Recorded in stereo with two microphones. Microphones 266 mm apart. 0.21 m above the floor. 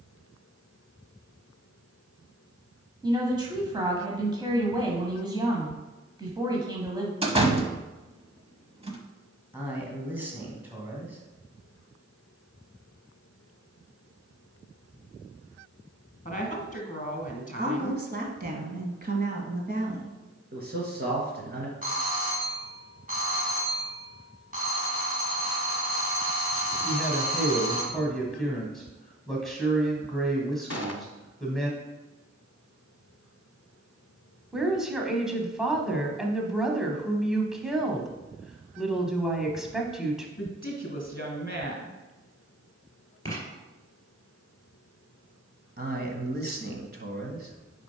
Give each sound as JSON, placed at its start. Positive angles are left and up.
{"t": 3.0, "sound": "a woman speaking", "side_deg": -15, "distance_m": 1.3}
{"t": 7.2, "sound": "a door slam", "side_deg": -20, "distance_m": 0.9}
{"t": 9.5, "sound": "a man speaking", "side_deg": -5, "distance_m": 1.9}
{"t": 16.2, "sound": "a woman speaking", "side_deg": 30, "distance_m": 1.7}
{"t": 17.6, "sound": "a woman speaking", "side_deg": -35, "distance_m": 1.6}
{"t": 20.5, "sound": "a man speaking", "side_deg": -40, "distance_m": 2.5}
{"t": 21.8, "sound": "a doorbell", "side_deg": -30, "distance_m": 2.5}
{"t": 26.9, "sound": "a man speaking", "side_deg": 0, "distance_m": 1.2}
{"t": 30.7, "sound": "a gunshot", "side_deg": 65, "distance_m": 0.8}
{"t": 34.5, "sound": "a woman speaking", "side_deg": 0, "distance_m": 1.1}
{"t": 40.4, "sound": "a woman speaking", "side_deg": 35, "distance_m": 1.7}
{"t": 43.2, "sound": "writing", "side_deg": 10, "distance_m": 3.0}
{"t": 45.8, "sound": "a man speaking", "side_deg": -35, "distance_m": 1.3}